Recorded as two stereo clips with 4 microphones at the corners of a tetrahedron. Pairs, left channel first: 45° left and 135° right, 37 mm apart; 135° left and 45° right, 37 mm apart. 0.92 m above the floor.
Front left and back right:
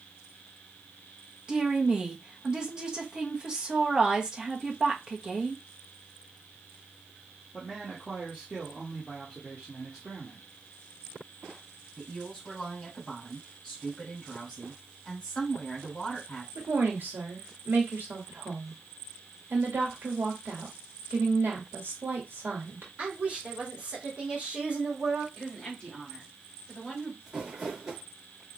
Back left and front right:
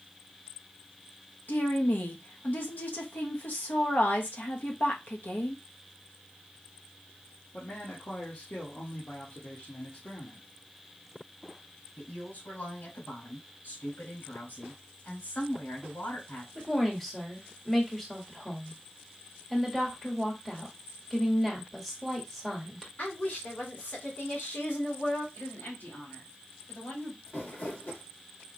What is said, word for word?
Dearie me, and isn't it a thing for sore eyes to have you back again? But man acquires skill only by observation and experiment. The eels were lying at the bottom, stupid and drowsy, and somewhere the water at... Good morning, sir. Make yourself at home. And the doctor walked out, giving Nap a slight sign. I wish there wasn't such a thing as shoes in the world. It is an empty honor. For the one who...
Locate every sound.
1.5 s a woman speaking: 160° left, 1.0 m
7.5 s a man speaking: 145° left, 1.4 m
12.0 s a woman speaking: 115° left, 3.5 m
16.6 s a woman speaking: 135° right, 1.8 m
23.0 s a woman speaking: 165° left, 2 m
25.4 s a woman speaking: 115° left, 3 m
27.3 s crumpling: 145° left, 2 m